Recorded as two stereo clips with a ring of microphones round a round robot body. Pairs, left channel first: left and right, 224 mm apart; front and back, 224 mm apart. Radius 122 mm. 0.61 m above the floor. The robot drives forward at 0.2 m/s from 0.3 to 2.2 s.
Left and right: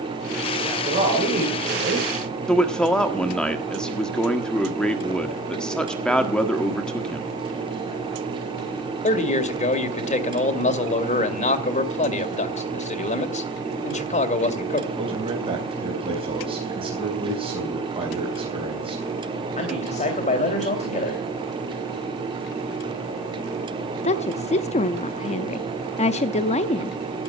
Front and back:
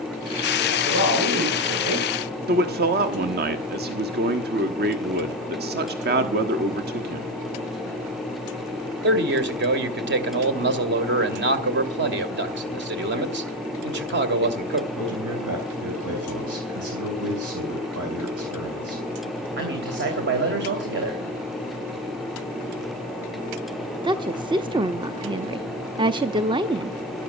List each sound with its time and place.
0.7 s a man speaking: 140° right, 9 m
2.5 s a man speaking: 175° left, 1.4 m
9.0 s a man speaking: 145° left, 2.5 m
15.0 s a man speaking: 155° right, 4 m
19.6 s a man speaking: 145° left, 3 m
24.0 s a woman speaking: 125° left, 0.6 m